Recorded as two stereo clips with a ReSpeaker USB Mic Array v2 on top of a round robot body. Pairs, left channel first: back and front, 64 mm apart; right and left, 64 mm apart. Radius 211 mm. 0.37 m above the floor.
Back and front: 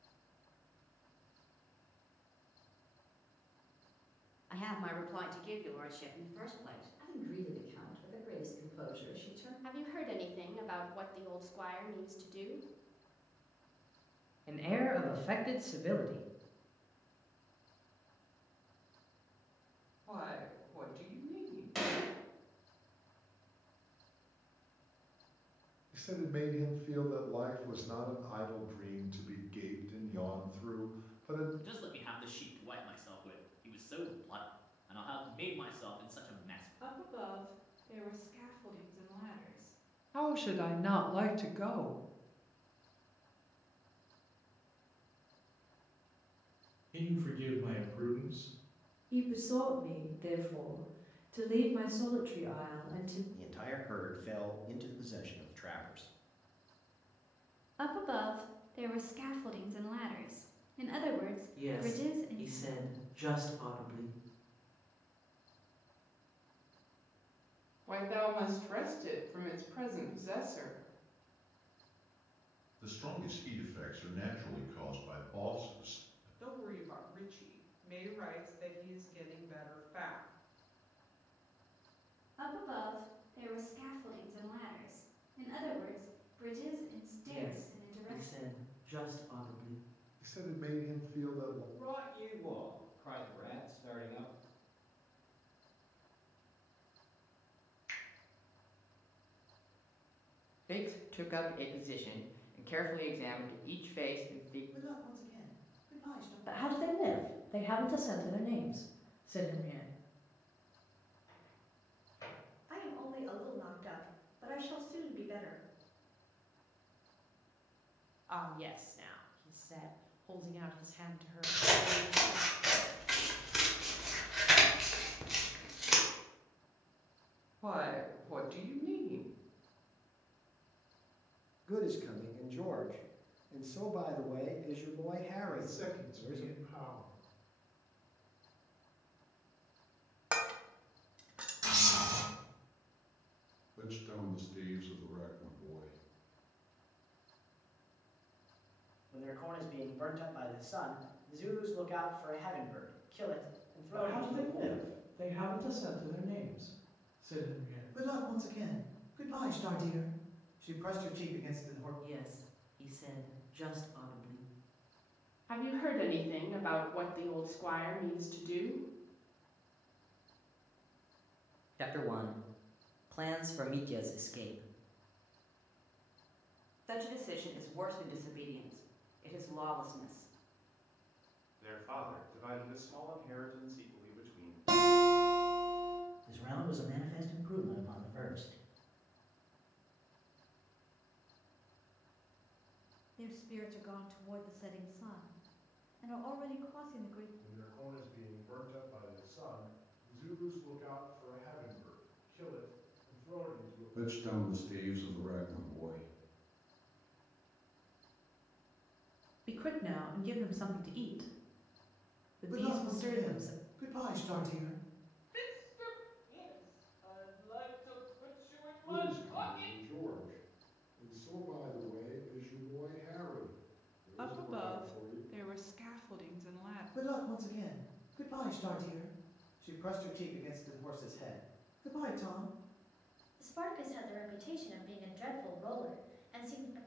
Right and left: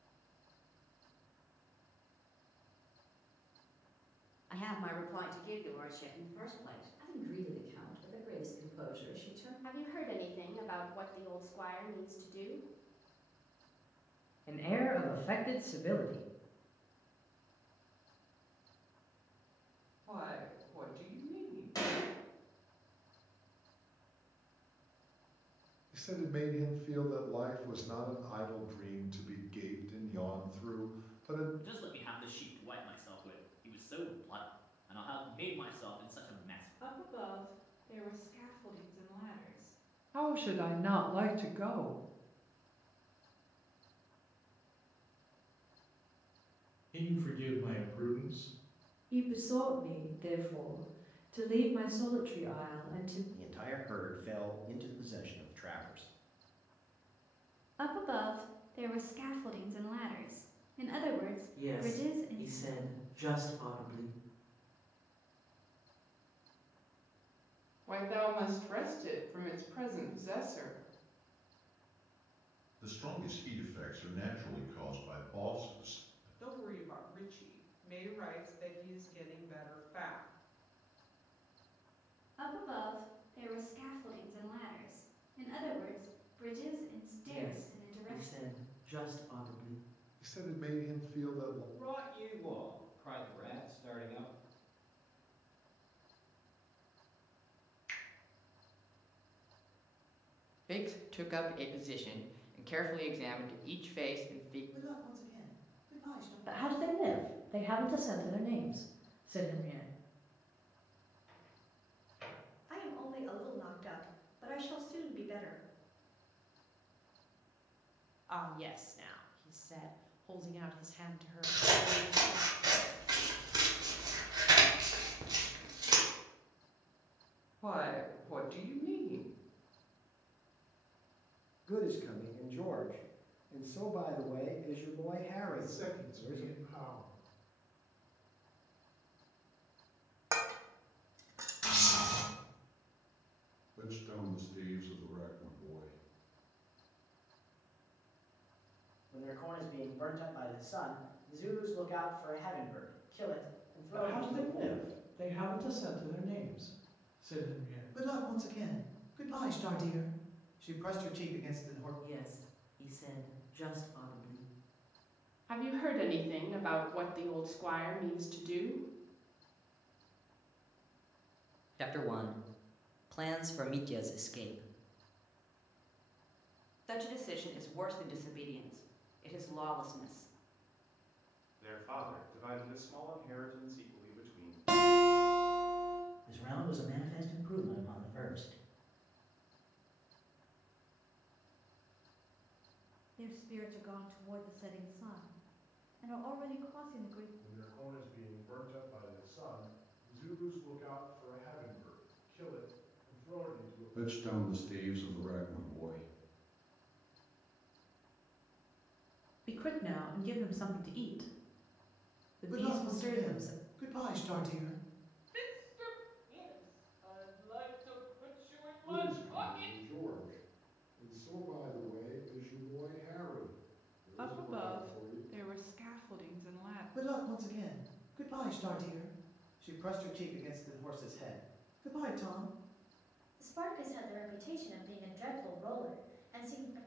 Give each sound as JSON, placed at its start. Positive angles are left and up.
{"t": 4.5, "sound": "a woman speaking", "azimuth_deg": -150, "distance_m": 0.8}
{"t": 7.0, "sound": "a woman speaking", "azimuth_deg": 110, "distance_m": 1.8}
{"t": 9.6, "sound": "a woman speaking", "azimuth_deg": -90, "distance_m": 1.1}
{"t": 14.5, "sound": "a man speaking", "azimuth_deg": -80, "distance_m": 0.8}
{"t": 20.1, "sound": "a woman speaking", "azimuth_deg": 90, "distance_m": 1.8}
{"t": 21.8, "sound": "a gunshot", "azimuth_deg": -90, "distance_m": 1.4}
{"t": 25.9, "sound": "a man speaking", "azimuth_deg": 30, "distance_m": 1.1}
{"t": 31.6, "sound": "a man speaking", "azimuth_deg": -120, "distance_m": 1.0}
{"t": 36.8, "sound": "a woman speaking", "azimuth_deg": -50, "distance_m": 1.8}
{"t": 40.1, "sound": "a woman speaking", "azimuth_deg": 100, "distance_m": 0.8}
{"t": 46.9, "sound": "a man speaking", "azimuth_deg": -40, "distance_m": 1.5}
{"t": 49.1, "sound": "a woman speaking", "azimuth_deg": 35, "distance_m": 1.3}
{"t": 53.3, "sound": "a man speaking", "azimuth_deg": 115, "distance_m": 1.1}
{"t": 57.8, "sound": "a woman speaking", "azimuth_deg": 55, "distance_m": 0.9}
{"t": 61.6, "sound": "a woman speaking", "azimuth_deg": 80, "distance_m": 1.6}
{"t": 67.9, "sound": "a woman speaking", "azimuth_deg": 45, "distance_m": 1.2}
{"t": 72.8, "sound": "a man speaking", "azimuth_deg": 50, "distance_m": 1.9}
{"t": 76.4, "sound": "a woman speaking", "azimuth_deg": -45, "distance_m": 1.4}
{"t": 82.4, "sound": "a woman speaking", "azimuth_deg": 20, "distance_m": 1.6}
{"t": 87.3, "sound": "a woman speaking", "azimuth_deg": 30, "distance_m": 1.2}
{"t": 90.2, "sound": "a man speaking", "azimuth_deg": 5, "distance_m": 1.0}
{"t": 91.7, "sound": "a man speaking", "azimuth_deg": -170, "distance_m": 1.5}
{"t": 97.9, "sound": "a finger snap", "azimuth_deg": -25, "distance_m": 1.3}
{"t": 100.7, "sound": "a man speaking", "azimuth_deg": 170, "distance_m": 0.9}
{"t": 104.7, "sound": "a man speaking", "azimuth_deg": 115, "distance_m": 2.0}
{"t": 106.5, "sound": "a woman speaking", "azimuth_deg": 140, "distance_m": 0.9}
{"t": 111.3, "sound": "a microwave", "azimuth_deg": 170, "distance_m": 1.3}
{"t": 112.7, "sound": "a woman speaking", "azimuth_deg": 0, "distance_m": 1.6}
{"t": 118.3, "sound": "a woman speaking", "azimuth_deg": 25, "distance_m": 0.8}
{"t": 121.4, "sound": "scissors", "azimuth_deg": 85, "distance_m": 0.6}
{"t": 127.6, "sound": "a woman speaking", "azimuth_deg": -50, "distance_m": 1.0}
{"t": 131.7, "sound": "a man speaking", "azimuth_deg": -105, "distance_m": 0.9}
{"t": 135.5, "sound": "a man speaking", "azimuth_deg": 85, "distance_m": 2.0}
{"t": 140.3, "sound": "dishes clattering", "azimuth_deg": 65, "distance_m": 0.7}
{"t": 141.6, "sound": "a camera shutter", "azimuth_deg": -15, "distance_m": 1.4}
{"t": 143.8, "sound": "a man speaking", "azimuth_deg": 90, "distance_m": 1.6}
{"t": 149.1, "sound": "a man speaking", "azimuth_deg": -85, "distance_m": 1.7}
{"t": 153.9, "sound": "a woman speaking", "azimuth_deg": 15, "distance_m": 1.5}
{"t": 157.9, "sound": "a man speaking", "azimuth_deg": -5, "distance_m": 1.7}
{"t": 162.0, "sound": "a woman speaking", "azimuth_deg": -65, "distance_m": 1.1}
{"t": 165.5, "sound": "a woman speaking", "azimuth_deg": 155, "distance_m": 1.3}
{"t": 171.8, "sound": "a man speaking", "azimuth_deg": 5, "distance_m": 0.8}
{"t": 176.9, "sound": "a woman speaking", "azimuth_deg": -15, "distance_m": 1.2}
{"t": 181.6, "sound": "a man speaking", "azimuth_deg": 40, "distance_m": 1.3}
{"t": 184.7, "sound": "a guitar", "azimuth_deg": 15, "distance_m": 0.5}
{"t": 186.3, "sound": "a man speaking", "azimuth_deg": -30, "distance_m": 1.9}
{"t": 193.2, "sound": "a woman speaking", "azimuth_deg": 110, "distance_m": 0.9}
{"t": 197.4, "sound": "a man speaking", "azimuth_deg": 35, "distance_m": 2.0}
{"t": 203.9, "sound": "a man speaking", "azimuth_deg": 20, "distance_m": 1.1}
{"t": 209.5, "sound": "a woman speaking", "azimuth_deg": -45, "distance_m": 1.0}
{"t": 212.5, "sound": "a man speaking", "azimuth_deg": 10, "distance_m": 1.4}
{"t": 215.3, "sound": "a woman speaking", "azimuth_deg": 145, "distance_m": 1.1}
{"t": 218.8, "sound": "a man speaking", "azimuth_deg": 95, "distance_m": 1.9}
{"t": 224.2, "sound": "a woman speaking", "azimuth_deg": 70, "distance_m": 0.8}
{"t": 226.9, "sound": "a man speaking", "azimuth_deg": 165, "distance_m": 1.0}
{"t": 233.4, "sound": "a woman speaking", "azimuth_deg": 75, "distance_m": 1.7}